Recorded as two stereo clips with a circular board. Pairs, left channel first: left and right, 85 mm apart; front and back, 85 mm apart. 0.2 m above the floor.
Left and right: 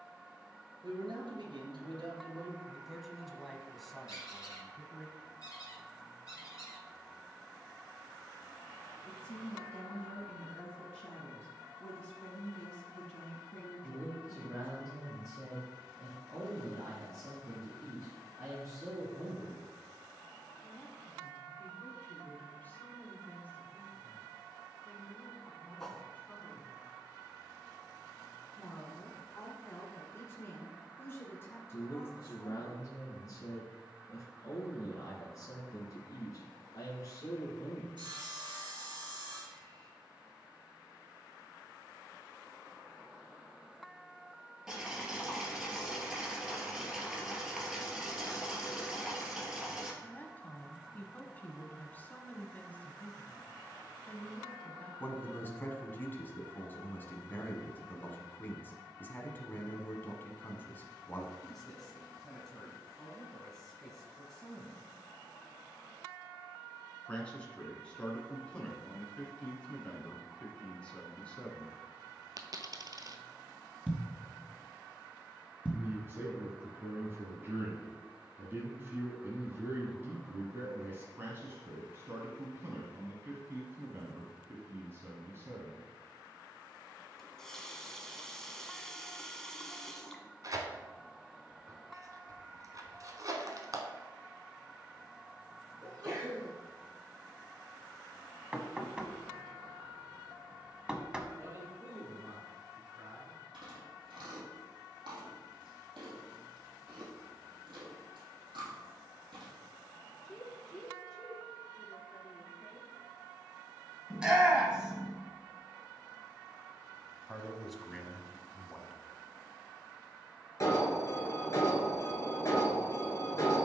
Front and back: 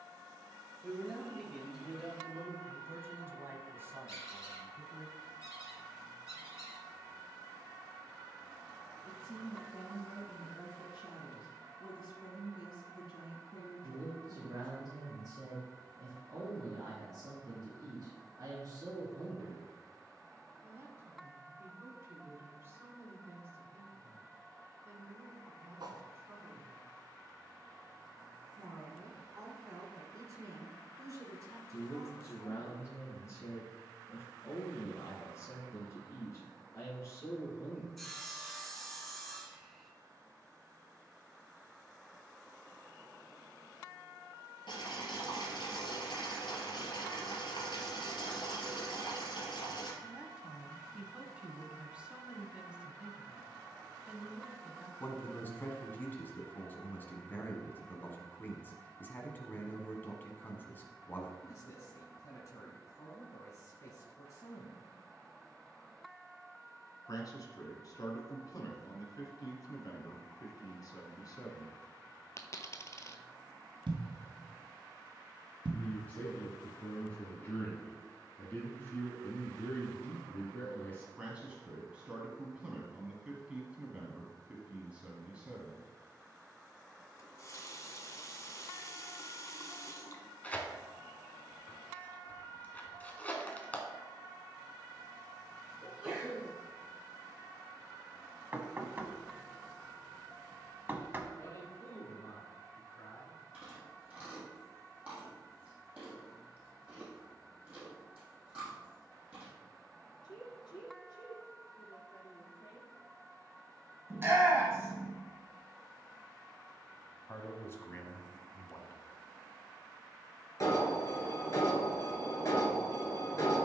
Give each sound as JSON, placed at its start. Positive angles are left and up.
{"t": 0.8, "sound": "a man speaking", "azimuth_deg": -100, "distance_m": 3.0}
{"t": 2.7, "sound": "a man speaking", "azimuth_deg": 180, "distance_m": 1.2}
{"t": 4.1, "sound": "a squeak", "azimuth_deg": 45, "distance_m": 3.0}
{"t": 9.1, "sound": "a woman speaking", "azimuth_deg": 25, "distance_m": 4.5}
{"t": 13.8, "sound": "a man speaking", "azimuth_deg": -140, "distance_m": 3.5}
{"t": 20.6, "sound": "a woman speaking", "azimuth_deg": 145, "distance_m": 1.9}
{"t": 25.8, "sound": "a whoosh", "azimuth_deg": 175, "distance_m": 0.9}
{"t": 28.6, "sound": "a woman speaking", "azimuth_deg": 145, "distance_m": 1.8}
{"t": 31.7, "sound": "a man speaking", "azimuth_deg": 45, "distance_m": 2.5}
{"t": 38.0, "sound": "sawing", "azimuth_deg": -90, "distance_m": 4.0}
{"t": 44.7, "sound": "boiling", "azimuth_deg": -5, "distance_m": 2.5}
{"t": 50.0, "sound": "a woman speaking", "azimuth_deg": 120, "distance_m": 1.0}
{"t": 55.0, "sound": "a man speaking", "azimuth_deg": 45, "distance_m": 1.5}
{"t": 61.4, "sound": "a man speaking", "azimuth_deg": 5, "distance_m": 1.5}
{"t": 67.1, "sound": "a man speaking", "azimuth_deg": 20, "distance_m": 2.0}
{"t": 72.4, "sound": "a dropped coin", "azimuth_deg": -50, "distance_m": 0.8}
{"t": 73.9, "sound": "a thud", "azimuth_deg": -165, "distance_m": 1.6}
{"t": 75.7, "sound": "a man speaking", "azimuth_deg": -50, "distance_m": 1.2}
{"t": 81.2, "sound": "a man speaking", "azimuth_deg": -120, "distance_m": 1.5}
{"t": 87.2, "sound": "a running tap", "azimuth_deg": 10, "distance_m": 1.1}
{"t": 90.4, "sound": "tearing paper", "azimuth_deg": -65, "distance_m": 1.2}
{"t": 95.8, "sound": "a sneeze", "azimuth_deg": -105, "distance_m": 2.5}
{"t": 98.5, "sound": "knocking", "azimuth_deg": -155, "distance_m": 0.9}
{"t": 101.4, "sound": "a man speaking", "azimuth_deg": -40, "distance_m": 2.5}
{"t": 103.5, "sound": "chewing", "azimuth_deg": -110, "distance_m": 4.0}
{"t": 110.2, "sound": "a woman speaking", "azimuth_deg": 10, "distance_m": 3.5}
{"t": 114.1, "sound": "a shout", "azimuth_deg": -160, "distance_m": 1.8}
{"t": 117.3, "sound": "a man speaking", "azimuth_deg": 0, "distance_m": 1.4}
{"t": 120.6, "sound": "an alarm", "azimuth_deg": 45, "distance_m": 1.8}